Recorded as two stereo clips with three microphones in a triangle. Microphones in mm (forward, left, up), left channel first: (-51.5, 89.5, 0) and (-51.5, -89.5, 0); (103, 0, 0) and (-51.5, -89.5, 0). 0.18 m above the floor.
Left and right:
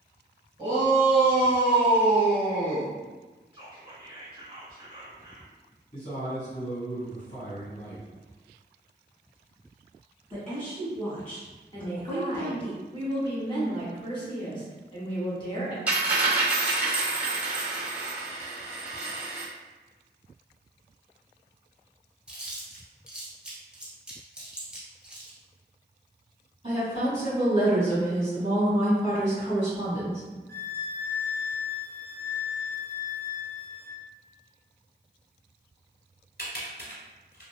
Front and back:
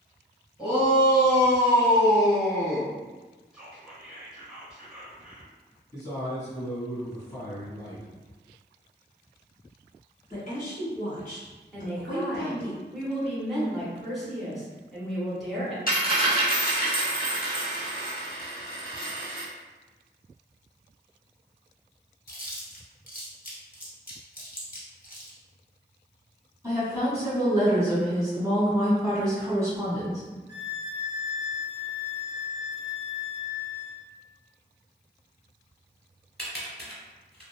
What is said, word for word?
Oh! His eyes glowed with a fiery light. But as she watched, and they cried, "We will be men like Perseus, and we will dare it." I have found several letters of his among my father's correspondence.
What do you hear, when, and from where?
0.6 s a shout: 115° right, 1.8 m; by 2.9 s 50° right, 1.8 m
3.5 s whispering: 65° right, 1.9 m
5.9 s a man speaking: 85° left, 1.5 m
10.3 s a woman speaking: 15° left, 1.9 m
11.7 s a woman speaking: 120° left, 1.3 m
15.9 s a dropped coin: 10° right, 1.2 m
22.3 s chewing: 5° right, 1.1 m
26.6 s a woman speaking: 90° right, 1.9 m
30.5 s a violin: 20° left, 0.7 m
36.4 s typing on a keyboard: 120° left, 1.1 m